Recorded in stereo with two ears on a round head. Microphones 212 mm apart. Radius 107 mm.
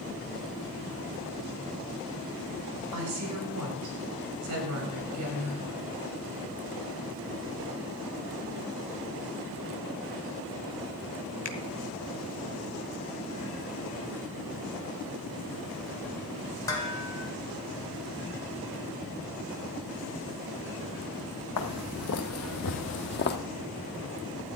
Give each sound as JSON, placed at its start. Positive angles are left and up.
{"t": 2.9, "sound": "a woman speaking", "side_deg": -60, "distance_m": 4.5}
{"t": 11.4, "sound": "a finger snap", "side_deg": 10, "distance_m": 1.0}
{"t": 16.7, "sound": "dishes clattering", "side_deg": 15, "distance_m": 1.4}
{"t": 21.6, "sound": "footsteps", "side_deg": 70, "distance_m": 1.4}